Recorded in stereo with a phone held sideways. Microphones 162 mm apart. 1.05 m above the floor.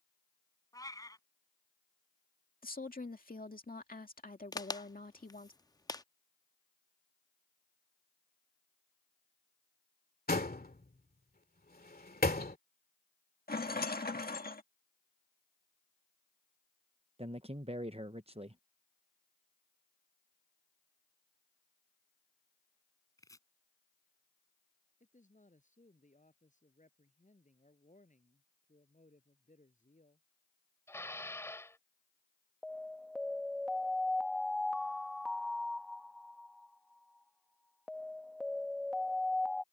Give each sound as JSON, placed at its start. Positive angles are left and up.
{"t": 0.7, "sound": "a cat meowing", "side_deg": 20}
{"t": 2.6, "sound": "a woman speaking", "side_deg": 60}
{"t": 4.5, "sound": "a crack", "side_deg": 25}
{"t": 10.3, "sound": "a door slam", "side_deg": 65}
{"t": 13.5, "sound": "a rattle", "side_deg": 70}
{"t": 17.2, "sound": "a man speaking", "side_deg": -40}
{"t": 23.2, "sound": "chopping", "side_deg": 20}
{"t": 25.0, "sound": "a man speaking", "side_deg": 50}
{"t": 30.9, "sound": "dishes clattering", "side_deg": 15}
{"t": 32.6, "sound": "an alarm", "side_deg": 0}